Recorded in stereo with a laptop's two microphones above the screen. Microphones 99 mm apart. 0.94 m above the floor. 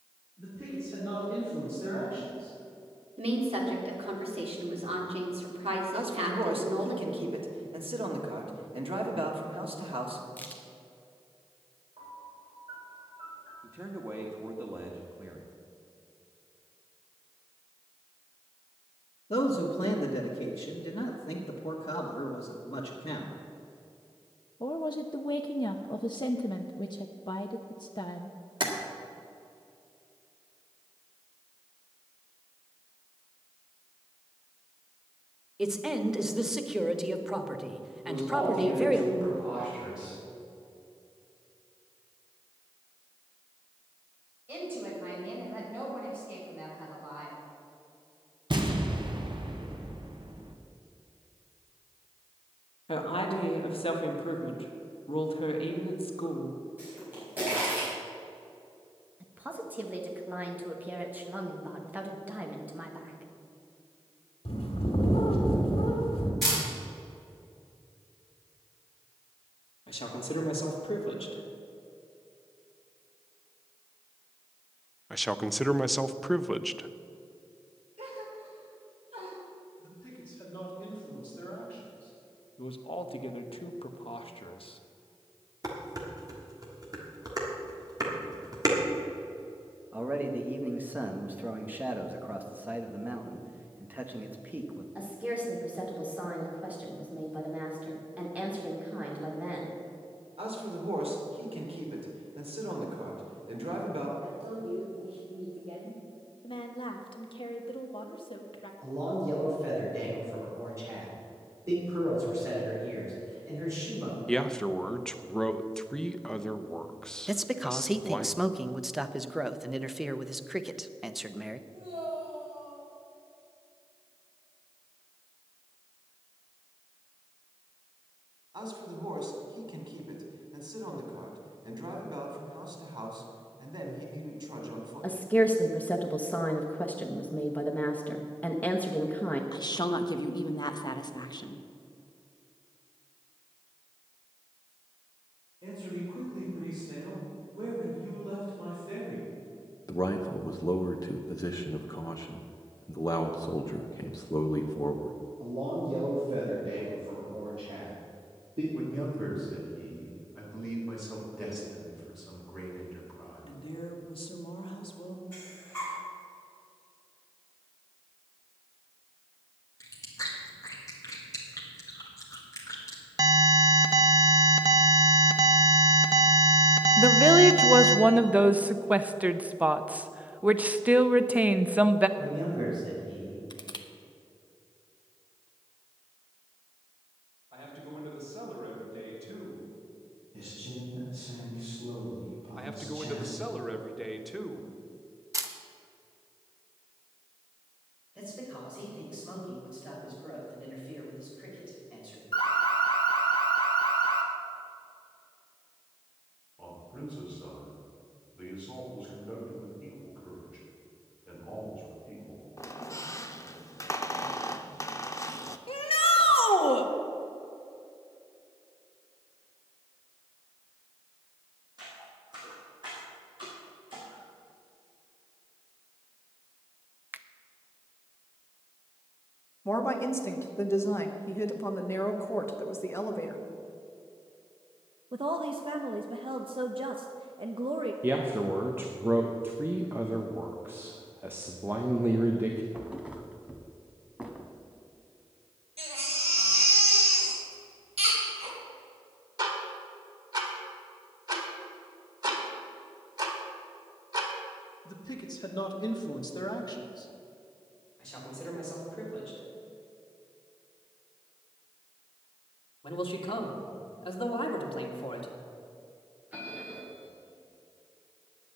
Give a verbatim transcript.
The fates had not influenced their actions. The main subject of conversation was Aunt Jane's surprise As for the attack horse, he can keep it and sit on the cart and drive about from house to house. He turned away toward the ledge of clearing. Those who planned the dedication did not think the poor cobbler was of much account. Or was it the waking up of a sentiment which had bided its time? Its end is the security of property, and property very preposterous. Into it, my men, and let no one escape from that hut alive. Her idea of self-improvement ruled her even at school. I positively declined to appear at Schlangenbad without a diamond to my back. I shall consider myself privileged. I shall consider myself privileged. The pickets had not influenced their actions. It was altogether too preposterous. Already the evening sun was throwing shadows across the side of the mountain and touching its peak with... A scarcely perceptible sign of question was made by the master, and answered in kind by the man. As for the horse, he can keep it, and sit on the cart, and drive about... I told you we should meet again. The man laughed and carried little water-soaked wrap. A long yellow feather dangled from her orange hat. Big pearls were set at her ears, and her shoe button... He afterwards wrote three other works. It's because he thinks smoking would stop his growth and interfere with his cricket, answered Mary. As for the horse, he can keep it, and sit on the cart, and drive about from house to house, and then he needn't trudge on foot. A scarcely perceptible sign of question was made by the master, and answered in kind. I shall not give you even that satisfaction. Answer me quickly, pretty snail. Where have you left my fairy? The rifle was lowered to a position of caution, and the loud soldier came slowly forward. A long yellow feather dangled from her orange hat. Think when younger, said he, I believed myself destined for some great enterprise. And there was Sir Marhaus well? The village was one of those sequestered spots which still retained some be- When younger, said he. I have to go into the cellar every day, too. That's because he thinks smoking would stop his growth and interfere with his cricket, answered. On the prince's side, the assault was conducted with equal courage, and malls were people. No! More by instinct than design, he hit upon the narrow court that was the elevator. With all these families beheld so just and glorious... He afterwards wrote three other works, as sublimely ridiculous... The pickets had not influenced their actions. I shall consider myself privileged. When will she come? As though I were to blame for it.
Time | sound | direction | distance
0.4 | a man speaking | 25° right (ahead or behind) | 3 m
3.2 | a woman speaking | 80° right | 2.5 m
5.9 | a man speaking | 65° right (ahead or behind) | 1.9 m
10.4 | a crack | 15° left (ahead or behind) | 1.0 m
12.0 | a piano | 70° right (ahead or behind) | 4 m
13.6 | a man speaking | 25° right (ahead or behind) | 1.3 m
19.3 | a man speaking | 70° left (ahead or behind) | 1.2 m
24.6 | a woman speaking | 45° left (ahead or behind) | 0.6 m
28.6 | tapping | 50° right (ahead or behind) | 1.7 m
35.6 | a man speaking | 5° right (ahead or behind) | 1.3 m
38.0 | a man speaking | 5° right (ahead or behind) | 4 m
44.5 | a woman speaking | 20° right (ahead or behind) | 4 m
48.5 | an explosion | 50° right (ahead or behind) | 1.2 m
52.9 | a woman speaking | 65° left (ahead or behind) | 1.2 m
56.8 | a pop | 15° right (ahead or behind) | 4.5 m
59.2 | a woman speaking | 15° right (ahead or behind) | 1.2 m
64.5 | a bird | 80° left | 2 m
66.4 | a camera shutter | centre (ahead or behind) | 4.5 m
69.9 | a man speaking | 70° left (ahead or behind) | 1.8 m
75.1 | a man speaking | centre (ahead or behind) | 0.5 m
78.0 | a gasp | 90° right | 2.5 m
79.8 | a man speaking | 15° left (ahead or behind) | 2.5 m
82.6 | a man speaking | 65° left (ahead or behind) | 0.8 m
85.6 | dishes clattering | 40° right (ahead or behind) | 1.4 m
89.9 | a man speaking | 20° right (ahead or behind) | 1.0 m
95.0 | a woman speaking | 15° right (ahead or behind) | 2 m
100.4 | a man speaking | 75° right (ahead or behind) | 2.5 m
104.2 | a woman speaking | 85° right | 2 m
106.4 | a woman speaking | 60° left (ahead or behind) | 1.2 m
108.8 | a man speaking | 30° right (ahead or behind) | 3.5 m
114.3 | a man speaking | 5° left (ahead or behind) | 0.7 m
117.3 | a man speaking | 5° right (ahead or behind) | 0.7 m
121.7 | a man speaking | 75° right (ahead or behind) | 4.5 m
128.5 | a man speaking | 50° right (ahead or behind) | 2.5 m
135.0 | a woman speaking | 15° left (ahead or behind) | 0.9 m
139.5 | a woman speaking | 45° left (ahead or behind) | 0.7 m
145.6 | a man speaking | 45° right (ahead or behind) | 3 m
149.9 | a man speaking | 35° left (ahead or behind) | 0.7 m
155.4 | a man speaking | 60° right (ahead or behind) | 2 m
158.7 | a man speaking | centre (ahead or behind) | 3.5 m
163.5 | a woman speaking | 65° left (ahead or behind) | 1.8 m
165.3 | breathing | 15° left (ahead or behind) | 3.5 m
169.8 | chewing | 35° left (ahead or behind) | 1.6 m
173.2 | an alarm | 40° right (ahead or behind) | 1.0 m
177.0 | a woman speaking | 15° right (ahead or behind) | 0.6 m
182.2 | a man speaking | 50° right (ahead or behind) | 3.5 m
183.5 | crushing | 45° left (ahead or behind) | 0.6 m
187.5 | a man speaking | 85° right | 3.5 m
190.3 | a man speaking | 85° right | 4 m
192.6 | a man speaking | centre (ahead or behind) | 1.3 m
195.3 | a camera shutter | 30° right (ahead or behind) | 1.1 m
198.2 | a man speaking | 10° right (ahead or behind) | 4 m
202.3 | an alarm | 55° left (ahead or behind) | 2 m
206.6 | a man speaking | 10° right (ahead or behind) | 4 m
212.6 | a squeak | 30° left (ahead or behind) | 0.6 m
215.7 | a shout | 65° left (ahead or behind) | 1.2 m
221.8 | footsteps | 40° right (ahead or behind) | 4 m
227.1 | a finger snap | 20° right (ahead or behind) | 0.5 m
229.7 | a woman speaking | 25° left (ahead or behind) | 0.9 m
235.1 | a woman speaking | 60° right (ahead or behind) | 0.6 m
238.0 | a man speaking | 20° right (ahead or behind) | 0.7 m
242.7 | a thud | 10° right (ahead or behind) | 1.0 m
245.8 | a baby crying | 85° right | 2.5 m
249.4 | ticking | 45° right (ahead or behind) | 2 m
254.8 | a man speaking | 45° left (ahead or behind) | 1.2 m
258.0 | a man speaking | 10° left (ahead or behind) | 3.5 m
262.8 | a man speaking | 60° left (ahead or behind) | 1.7 m
266.3 | a bell | 15° right (ahead or behind) | 2.5 m